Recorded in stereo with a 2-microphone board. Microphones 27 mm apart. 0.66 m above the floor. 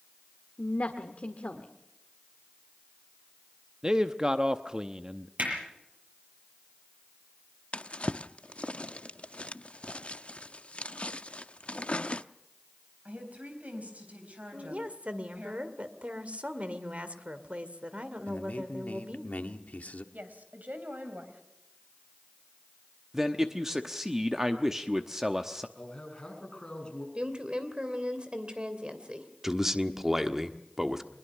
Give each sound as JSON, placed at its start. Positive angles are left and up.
{"t": 0.6, "sound": "a woman speaking", "side_deg": 65, "distance_m": 1.4}
{"t": 3.8, "sound": "a man speaking", "side_deg": -30, "distance_m": 0.7}
{"t": 5.4, "sound": "hammering", "side_deg": -60, "distance_m": 7.5}
{"t": 7.7, "sound": "a drawer", "side_deg": 45, "distance_m": 0.5}
{"t": 13.1, "sound": "a woman speaking", "side_deg": -60, "distance_m": 4.0}
{"t": 14.5, "sound": "a woman speaking", "side_deg": -55, "distance_m": 1.9}
{"t": 18.3, "sound": "a man speaking", "side_deg": 60, "distance_m": 1.5}
{"t": 20.1, "sound": "a woman speaking", "side_deg": -80, "distance_m": 3.0}
{"t": 23.1, "sound": "a man speaking", "side_deg": -20, "distance_m": 0.9}
{"t": 25.8, "sound": "a man speaking", "side_deg": 25, "distance_m": 6.5}
{"t": 27.1, "sound": "a woman speaking", "side_deg": -35, "distance_m": 3.0}
{"t": 29.4, "sound": "a man speaking", "side_deg": -15, "distance_m": 1.1}